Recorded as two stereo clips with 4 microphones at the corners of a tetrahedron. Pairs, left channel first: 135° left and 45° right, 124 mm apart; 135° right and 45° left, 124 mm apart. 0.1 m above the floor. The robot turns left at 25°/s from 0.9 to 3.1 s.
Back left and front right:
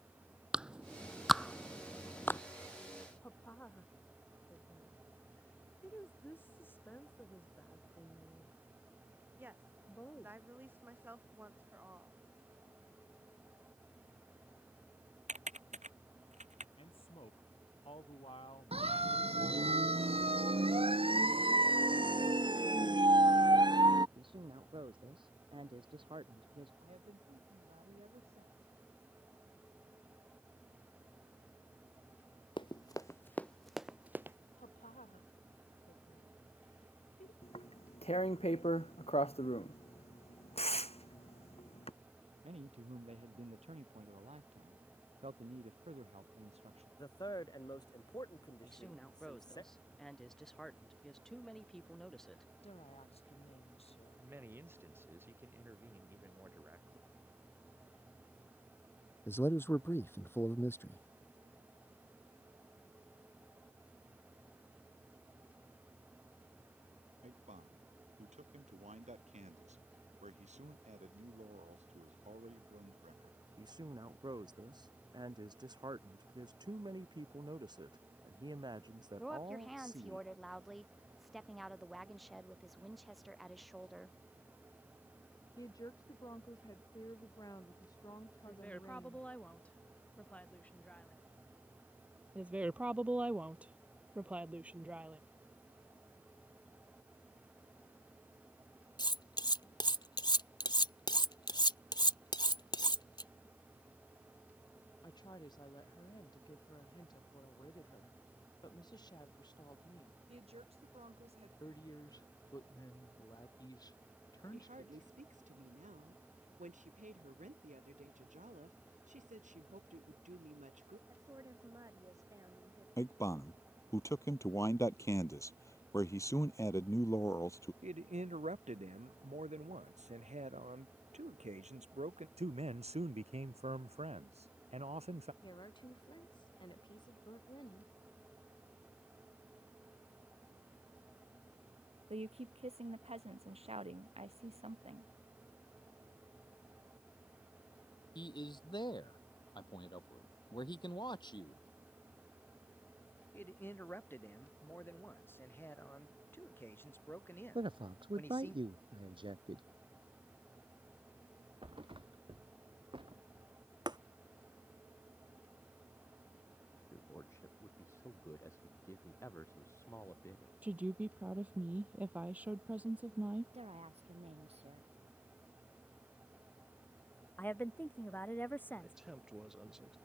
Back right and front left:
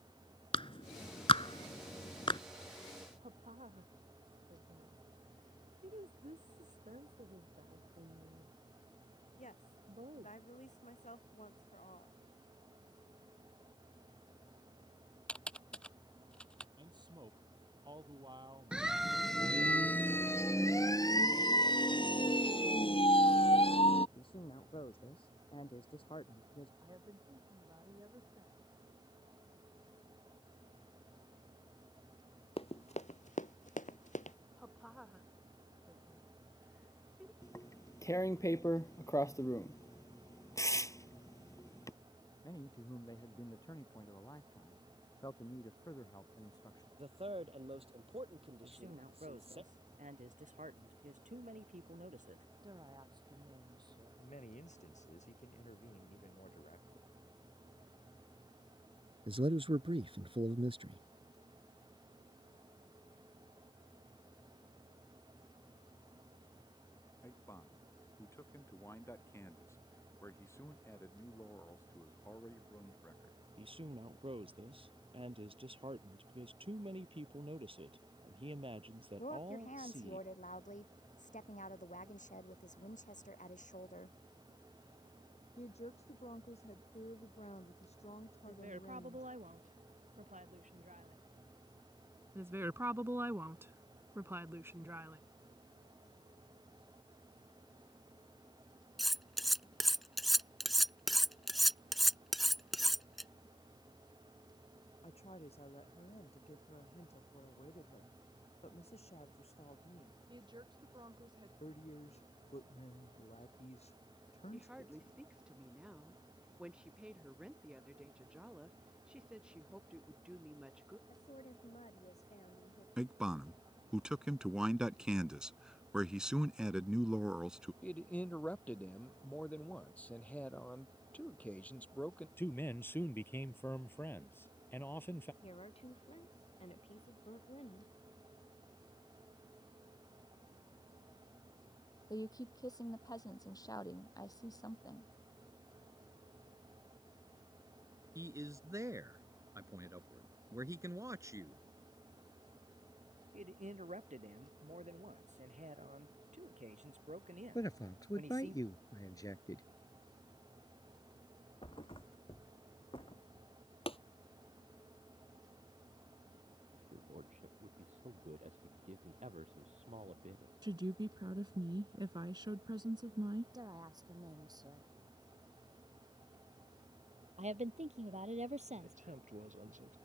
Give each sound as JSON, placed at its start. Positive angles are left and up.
{"t": 0.5, "sound": "a clap", "azimuth_deg": -125}
{"t": 3.2, "sound": "a woman speaking", "azimuth_deg": 60}
{"t": 9.4, "sound": "a woman speaking", "azimuth_deg": -120}
{"t": 15.3, "sound": "typing on a keyboard", "azimuth_deg": -55}
{"t": 16.8, "sound": "a man speaking", "azimuth_deg": 95}
{"t": 18.7, "sound": "a siren", "azimuth_deg": -35}
{"t": 24.1, "sound": "a woman speaking", "azimuth_deg": -90}
{"t": 26.8, "sound": "a woman speaking", "azimuth_deg": -15}
{"t": 32.6, "sound": "running footsteps", "azimuth_deg": -175}
{"t": 34.6, "sound": "a woman speaking", "azimuth_deg": 135}
{"t": 37.4, "sound": "tearing paper", "azimuth_deg": 160}
{"t": 42.4, "sound": "a man speaking", "azimuth_deg": -75}
{"t": 47.0, "sound": "a man speaking", "azimuth_deg": 80}
{"t": 48.6, "sound": "a woman speaking", "azimuth_deg": 50}
{"t": 52.6, "sound": "a woman speaking", "azimuth_deg": 100}
{"t": 54.2, "sound": "a man speaking", "azimuth_deg": -115}
{"t": 59.3, "sound": "a man speaking", "azimuth_deg": 70}
{"t": 67.2, "sound": "a man speaking", "azimuth_deg": -65}
{"t": 73.6, "sound": "a woman speaking", "azimuth_deg": 5}
{"t": 79.2, "sound": "a woman speaking", "azimuth_deg": -135}
{"t": 85.6, "sound": "a woman speaking", "azimuth_deg": -165}
{"t": 88.5, "sound": "a woman speaking", "azimuth_deg": 55}
{"t": 92.3, "sound": "a woman speaking", "azimuth_deg": 15}
{"t": 99.0, "sound": "cutlery clinking", "azimuth_deg": 135}
{"t": 105.0, "sound": "a woman speaking", "azimuth_deg": -170}
{"t": 110.3, "sound": "a woman speaking", "azimuth_deg": -10}
{"t": 111.6, "sound": "a man speaking", "azimuth_deg": -165}
{"t": 114.5, "sound": "a woman speaking", "azimuth_deg": -40}
{"t": 121.1, "sound": "a woman speaking", "azimuth_deg": -110}
{"t": 123.0, "sound": "a man speaking", "azimuth_deg": 120}
{"t": 127.8, "sound": "a man speaking", "azimuth_deg": -55}
{"t": 132.4, "sound": "a man speaking", "azimuth_deg": -65}
{"t": 135.4, "sound": "a woman speaking", "azimuth_deg": -175}
{"t": 142.1, "sound": "a woman speaking", "azimuth_deg": -75}
{"t": 148.2, "sound": "a man speaking", "azimuth_deg": 100}
{"t": 153.3, "sound": "a man speaking", "azimuth_deg": 65}
{"t": 157.6, "sound": "a man speaking", "azimuth_deg": -80}
{"t": 161.6, "sound": "a thud", "azimuth_deg": -90}
{"t": 163.9, "sound": "tapping", "azimuth_deg": -95}
{"t": 166.7, "sound": "a man speaking", "azimuth_deg": 70}
{"t": 170.6, "sound": "a woman speaking", "azimuth_deg": 25}
{"t": 173.5, "sound": "a woman speaking", "azimuth_deg": -15}
{"t": 177.4, "sound": "a woman speaking", "azimuth_deg": 60}
{"t": 178.8, "sound": "a man speaking", "azimuth_deg": 40}